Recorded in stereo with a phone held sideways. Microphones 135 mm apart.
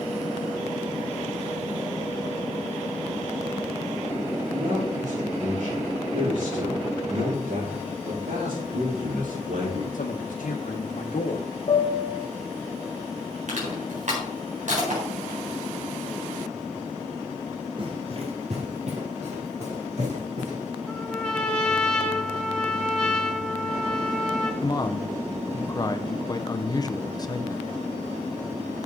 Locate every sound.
4.5 s a man speaking: 60° right (ahead or behind), 4 m; by 9.8 s 70° right (ahead or behind), 3.5 m
9.9 s a man speaking: 70° left (ahead or behind), 1.0 m
11.7 s a piano: 45° left (ahead or behind), 1.1 m
13.5 s crushing: 65° right (ahead or behind), 4 m
17.8 s running footsteps: 40° right (ahead or behind), 1.8 m; by 20.8 s 60° right (ahead or behind), 5.5 m
20.9 s a trumpet: 10° left (ahead or behind), 1.4 m
24.6 s a man speaking: 30° left (ahead or behind), 0.7 m